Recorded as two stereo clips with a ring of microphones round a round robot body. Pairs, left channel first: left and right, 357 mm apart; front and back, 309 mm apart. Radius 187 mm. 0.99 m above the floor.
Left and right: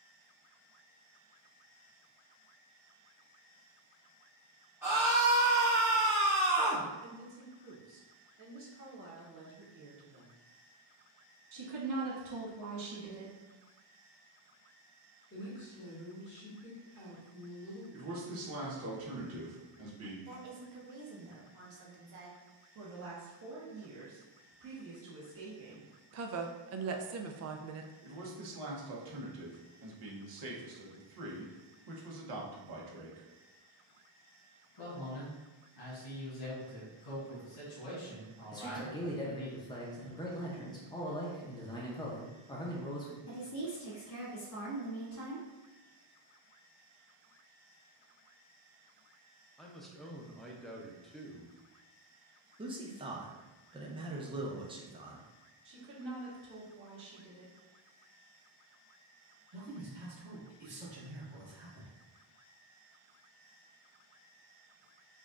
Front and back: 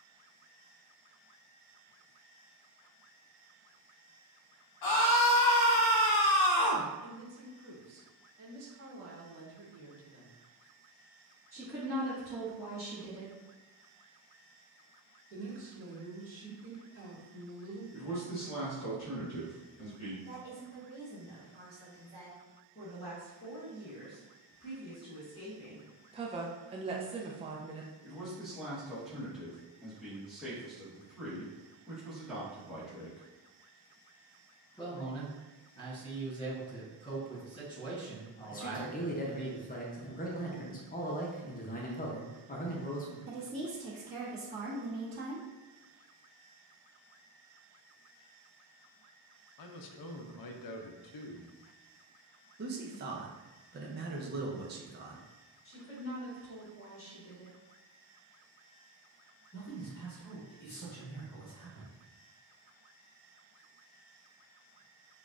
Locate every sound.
4.8 s a scream: 5° right, 0.5 m
7.0 s a woman speaking: 145° right, 1.0 m
11.5 s a woman speaking: 95° right, 1.9 m
15.3 s a woman speaking: 145° left, 1.7 m
17.9 s a man speaking: 40° right, 1.2 m
20.2 s a woman speaking: 115° right, 1.1 m
22.8 s a woman speaking: 50° right, 1.0 m
26.1 s a woman speaking: 115° right, 0.5 m
28.0 s a man speaking: 90° right, 1.0 m
34.8 s a man speaking: 75° left, 1.3 m
38.5 s a man speaking: 25° left, 0.7 m
43.3 s a woman speaking: 125° left, 1.5 m
49.6 s a man speaking: straight ahead, 0.6 m
52.6 s a man speaking: 155° right, 0.7 m
55.6 s a woman speaking: 40° right, 1.3 m
59.5 s a man speaking: 60° right, 1.6 m